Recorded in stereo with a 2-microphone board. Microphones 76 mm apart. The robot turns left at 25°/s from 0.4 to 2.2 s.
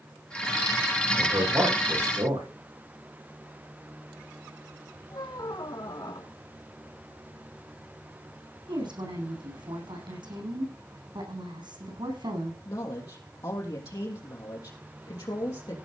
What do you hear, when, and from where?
1.2 s a man speaking: 40° right (ahead or behind), 8 m; by 2.5 s 65° right (ahead or behind), 8 m
5.1 s a squeak: 65° left (ahead or behind), 1.2 m
8.7 s a woman speaking: 80° right, 8 m
12.7 s a man speaking: 60° left (ahead or behind), 3 m